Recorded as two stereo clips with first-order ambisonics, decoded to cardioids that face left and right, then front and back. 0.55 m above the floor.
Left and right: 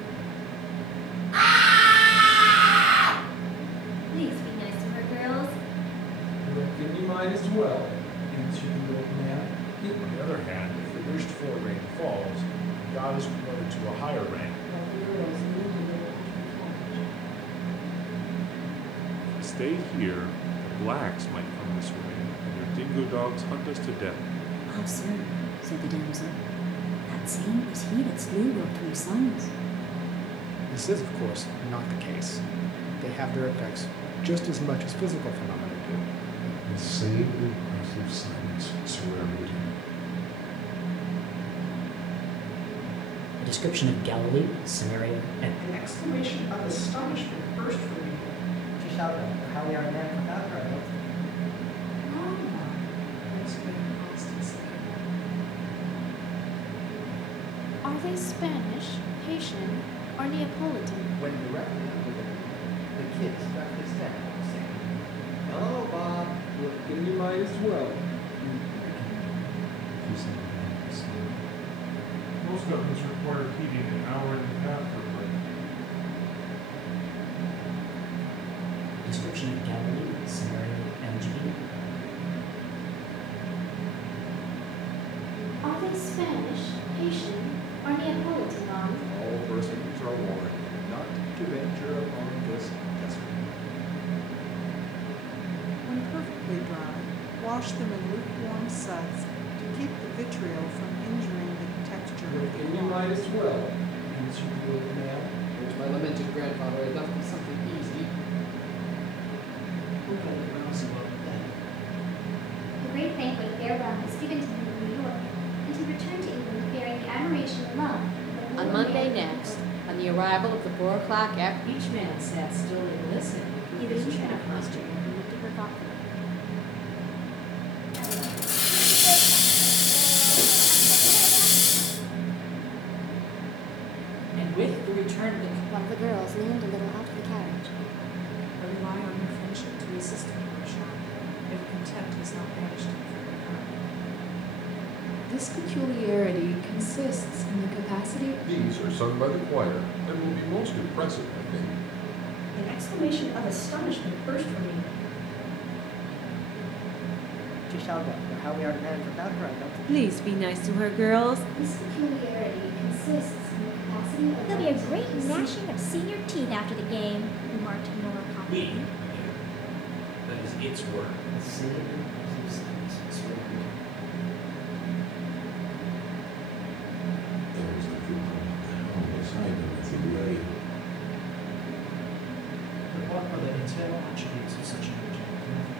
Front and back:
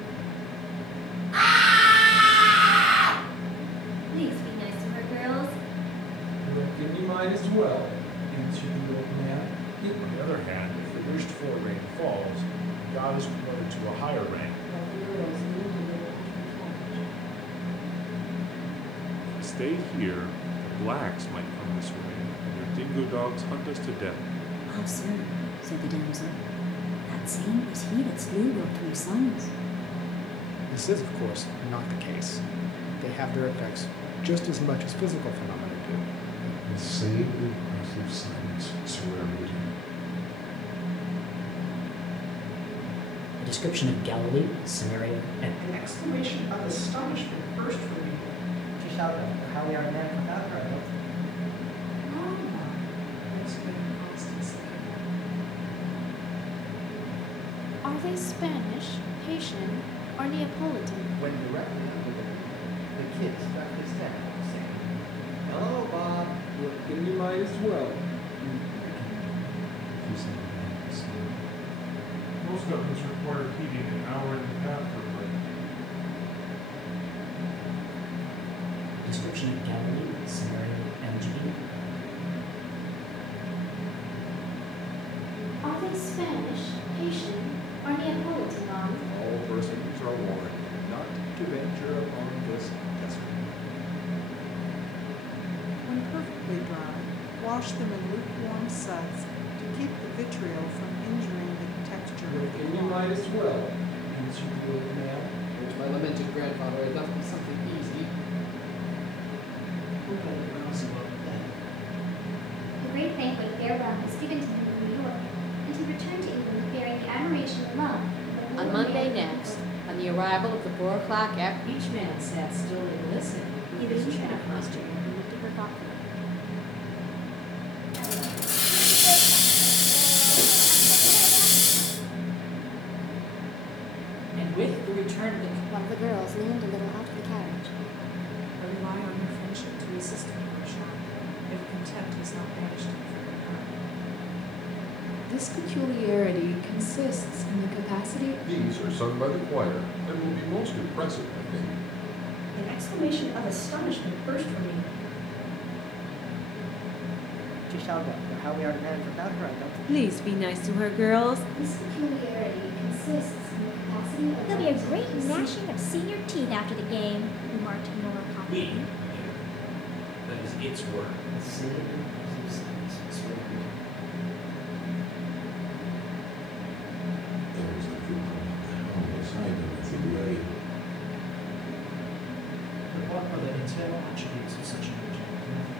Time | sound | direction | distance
1.3 | a scream | 100° right | 7.5 m
4.1 | a woman speaking | 120° left | 3.5 m
6.5 | a woman speaking | 150° left | 3 m
10.0 | a man speaking | 175° right | 2 m
14.7 | a woman speaking | 75° right | 8.5 m
19.2 | a man speaking | 120° right | 0.8 m
24.7 | a woman speaking | 50° right | 1.2 m
30.7 | a man speaking | 20° right | 1.0 m
36.7 | a man speaking | 95° right | 2.5 m
43.4 | a man speaking | 70° right | 1.5 m
45.6 | a woman speaking | 150° left | 5 m
48.8 | a man speaking | 160° left | 4.5 m
52.0 | a woman speaking | 115° right | 6 m
57.8 | a woman speaking | 50° left | 0.9 m
61.2 | a man speaking | 175° right | 1.7 m
66.6 | a woman speaking | 60° left | 0.9 m
68.7 | a man speaking | 125° right | 4 m
72.4 | a man speaking | 75° right | 8 m
79.0 | a man speaking | 145° right | 3.5 m
85.6 | a woman speaking | 85° right | 2 m
89.1 | a man speaking | 10° left | 1.4 m
95.9 | a woman speaking | 20° right | 1.0 m
102.2 | a woman speaking | 125° right | 6 m
105.5 | a man speaking | 25° right | 1.6 m
110.1 | a man speaking | 75° right | 4.5 m
112.8 | a woman speaking | 160° right | 4 m
118.6 | a woman speaking | 105° right | 1.3 m
121.6 | a woman speaking | 100° right | 7 m
123.8 | a woman speaking | 175° right | 0.8 m
127.9 | a hiss | 50° left | 1.2 m
134.4 | a man speaking | 125° right | 5.5 m
135.7 | a woman speaking | 50° right | 1.1 m
138.6 | a woman speaking | 150° right | 1.8 m
145.3 | a woman speaking | 5° left | 1.4 m
148.4 | a man speaking | 100° right | 2.5 m
152.6 | a woman speaking | 135° right | 3 m
157.7 | a man speaking | 175° right | 1.0 m
159.9 | a woman speaking | 55° right | 0.7 m
161.5 | a woman speaking | 110° right | 4.5 m
164.5 | a woman speaking | 10° left | 0.7 m
168.5 | a man speaking | 75° right | 5 m
171.3 | a man speaking | 95° right | 8 m
177.5 | a man speaking | 100° right | 8 m
182.9 | a man speaking | 125° right | 4.5 m